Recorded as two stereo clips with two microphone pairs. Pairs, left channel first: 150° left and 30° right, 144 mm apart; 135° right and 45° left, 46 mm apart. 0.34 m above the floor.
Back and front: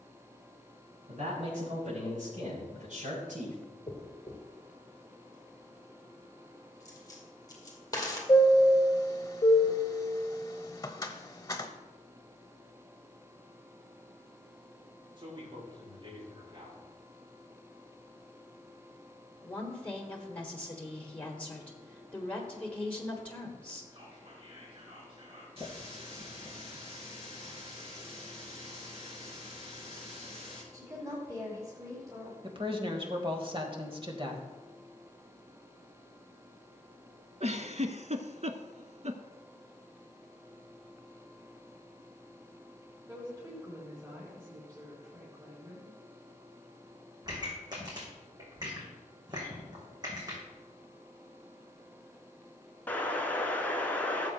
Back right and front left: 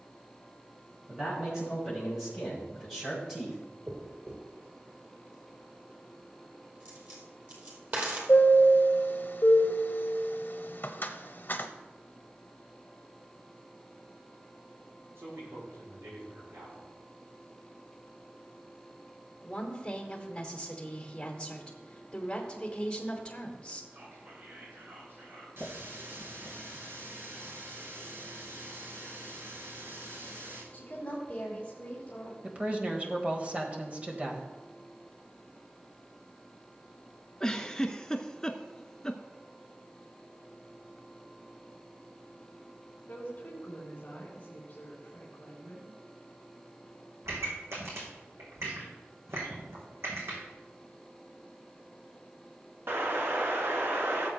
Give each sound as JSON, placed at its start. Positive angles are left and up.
{"t": 1.1, "sound": "a man speaking", "azimuth_deg": -30, "distance_m": 4.0}
{"t": 3.9, "sound": "a dropped coin", "azimuth_deg": 85, "distance_m": 2.5}
{"t": 8.3, "sound": "a chime", "azimuth_deg": -150, "distance_m": 1.0}
{"t": 15.2, "sound": "a man speaking", "azimuth_deg": 20, "distance_m": 5.0}
{"t": 19.4, "sound": "a woman speaking", "azimuth_deg": -140, "distance_m": 1.2}
{"t": 23.9, "sound": "whispering", "azimuth_deg": 10, "distance_m": 3.5}
{"t": 25.6, "sound": "a running tap", "azimuth_deg": 15, "distance_m": 3.5}
{"t": 30.7, "sound": "a woman speaking", "azimuth_deg": -85, "distance_m": 3.0}
{"t": 32.4, "sound": "a woman speaking", "azimuth_deg": -5, "distance_m": 1.5}
{"t": 37.4, "sound": "a giggle", "azimuth_deg": -60, "distance_m": 0.7}
{"t": 43.1, "sound": "a woman speaking", "azimuth_deg": -90, "distance_m": 3.0}
{"t": 47.2, "sound": "a pop", "azimuth_deg": 30, "distance_m": 3.0}
{"t": 52.9, "sound": "an explosion", "azimuth_deg": 70, "distance_m": 1.3}